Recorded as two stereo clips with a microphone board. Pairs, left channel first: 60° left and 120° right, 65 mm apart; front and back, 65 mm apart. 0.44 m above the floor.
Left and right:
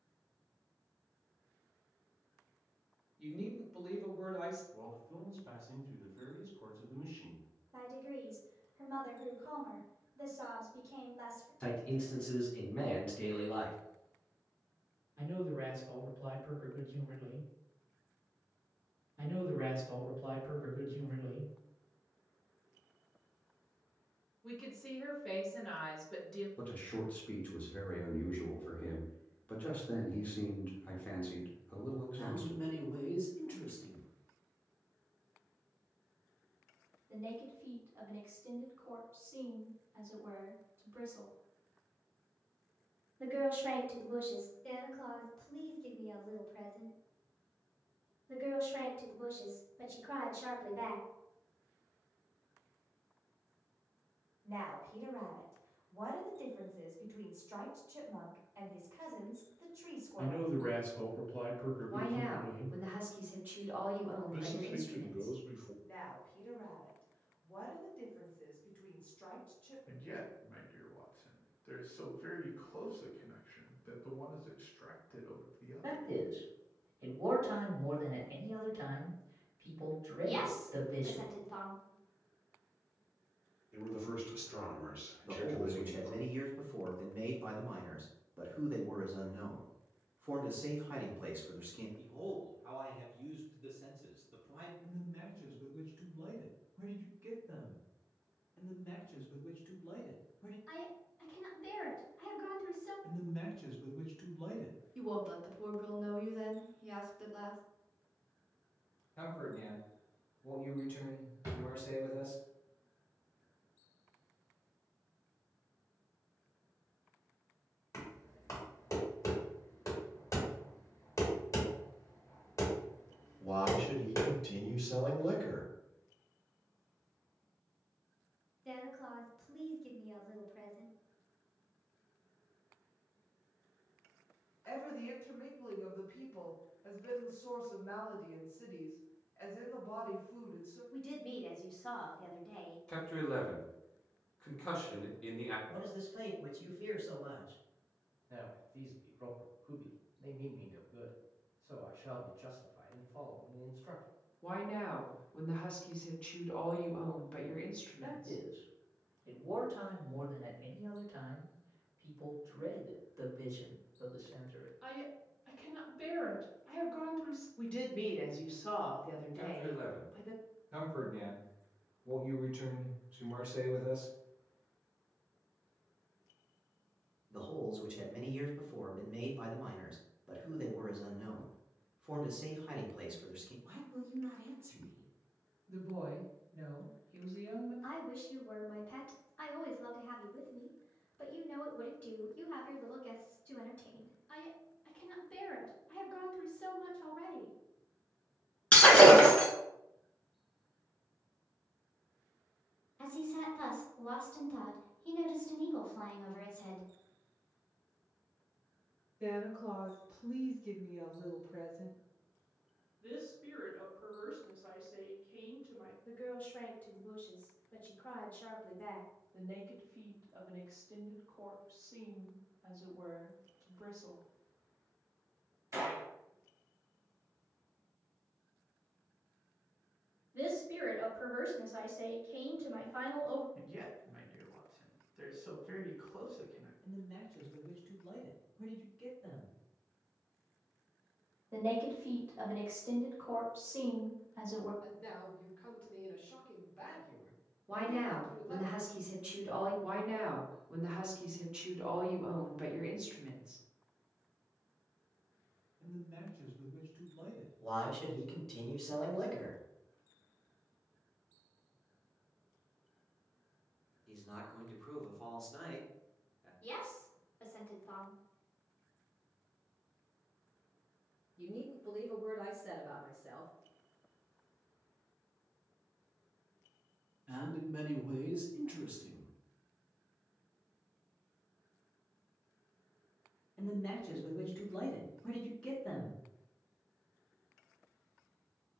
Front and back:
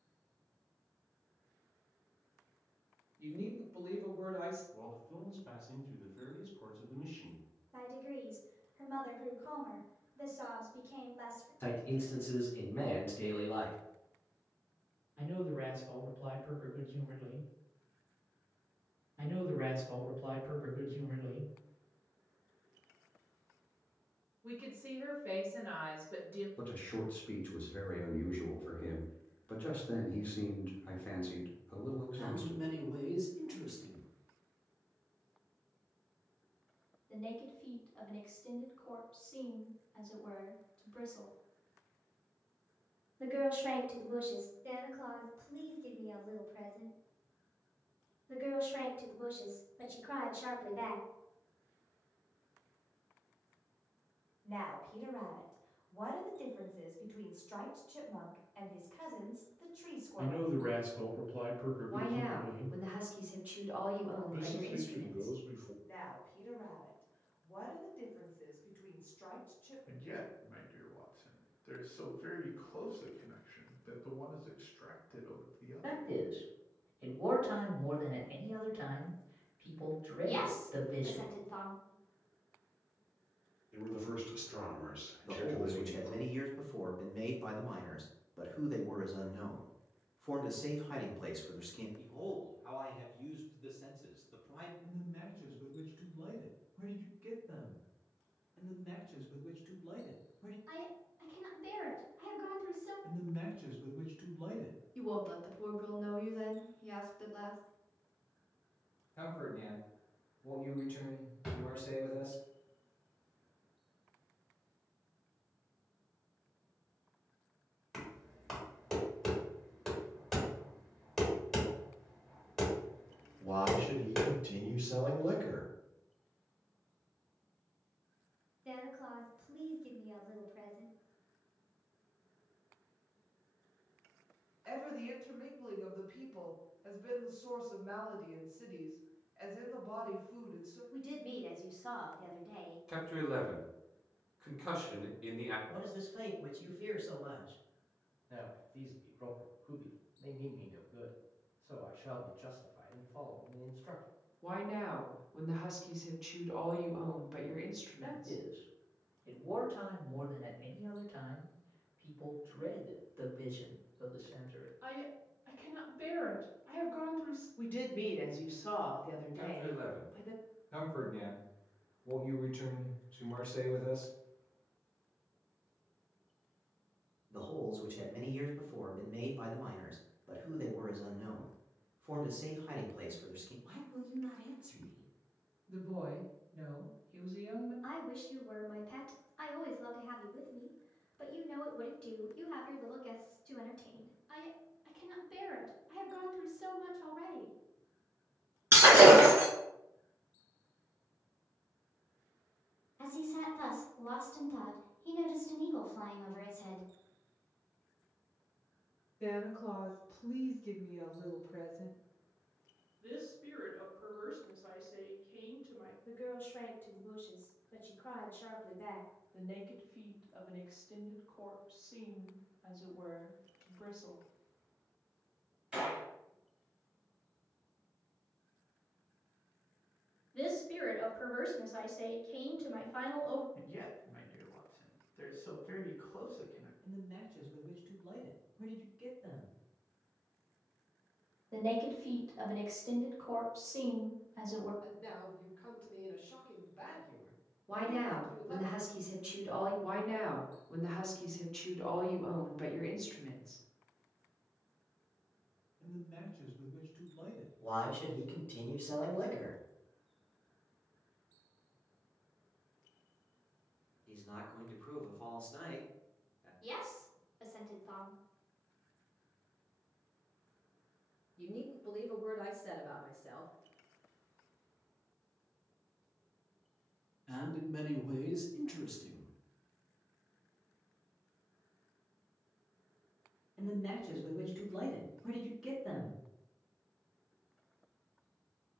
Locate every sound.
3.2 s a woman speaking: 160° left, 1.1 m
4.7 s a man speaking: 100° right, 1.5 m
7.7 s a woman speaking: 135° right, 1.3 m
11.6 s a man speaking: straight ahead, 1.2 m
15.2 s a man speaking: 125° right, 1.5 m
19.2 s a man speaking: 160° right, 1.9 m
24.4 s a woman speaking: 145° left, 0.9 m
26.6 s a man speaking: 25° left, 0.8 m
32.1 s a man speaking: 105° left, 1.0 m
37.1 s a woman speaking: 80° right, 1.4 m
43.2 s a woman speaking: 135° right, 0.8 m
44.6 s a woman speaking: 145° left, 1.4 m
48.3 s a woman speaking: 130° right, 1.6 m
54.4 s a woman speaking: 105° right, 1.7 m
60.2 s a man speaking: 120° left, 1.5 m
61.9 s a woman speaking: 140° right, 0.9 m
64.3 s a man speaking: 175° left, 0.9 m
65.8 s a woman speaking: 15° left, 1.0 m
69.9 s a man speaking: 30° left, 1.0 m
75.8 s a man speaking: 115° right, 1.5 m
80.2 s a woman speaking: 40° right, 0.9 m
83.7 s a man speaking: 130° right, 1.3 m
85.2 s a man speaking: 85° right, 0.8 m
92.0 s a man speaking: 85° right, 0.9 m
94.8 s a man speaking: 135° right, 1.2 m
98.6 s a man speaking: 90° left, 0.9 m
100.7 s a woman speaking: 145° left, 1.7 m
103.0 s a man speaking: 145° left, 0.9 m
105.0 s a woman speaking: 60° right, 0.7 m
109.2 s a man speaking: 30° left, 1.2 m
111.4 s a drawer: 90° right, 1.5 m
117.9 s knocking: 85° left, 0.9 m
123.4 s a man speaking: 160° left, 1.2 m
128.7 s a woman speaking: 160° left, 0.8 m
134.7 s a woman speaking: 105° left, 1.2 m
140.9 s a woman speaking: 130° left, 0.7 m
142.9 s a man speaking: 120° left, 0.8 m
145.7 s a man speaking: 120° right, 1.9 m
148.3 s a man speaking: 130° right, 1.9 m
154.4 s a woman speaking: 105° left, 0.8 m
158.0 s a man speaking: 135° right, 1.3 m
164.8 s a woman speaking: 165° left, 1.2 m
167.6 s a woman speaking: 10° left, 0.8 m
169.3 s a man speaking: 150° left, 1.2 m
170.7 s a man speaking: 65° right, 1.5 m
177.3 s a man speaking: 175° right, 0.8 m
183.6 s a woman speaking: 115° right, 0.9 m
185.7 s a woman speaking: 115° right, 1.3 m
187.8 s a woman speaking: 50° left, 1.0 m
194.3 s a woman speaking: 105° left, 0.8 m
198.7 s breaking glass: 135° left, 1.0 m
203.0 s a woman speaking: 5° left, 0.9 m
209.2 s a woman speaking: 70° right, 1.1 m
213.0 s a woman speaking: 140° right, 1.0 m
216.1 s a woman speaking: 20° left, 0.8 m
219.3 s a woman speaking: 100° right, 1.5 m
225.7 s a gunshot: 105° right, 1.7 m
230.3 s a woman speaking: 80° right, 1.3 m
233.6 s a man speaking: 45° right, 1.0 m
236.8 s a man speaking: 175° left, 1.4 m
241.5 s a woman speaking: 165° right, 1.5 m
244.8 s a man speaking: 25° left, 1.0 m
247.7 s a woman speaking: 140° right, 1.2 m
249.8 s a woman speaking: 70° right, 0.7 m
255.8 s a man speaking: 70° right, 1.7 m
257.6 s a man speaking: 20° right, 1.0 m
264.1 s a man speaking: 20° right, 0.7 m
266.6 s a woman speaking: 90° left, 1.1 m
271.4 s a woman speaking: 70° right, 1.2 m
277.3 s a man speaking: 80° right, 0.8 m
283.6 s a man speaking: 105° left, 1.0 m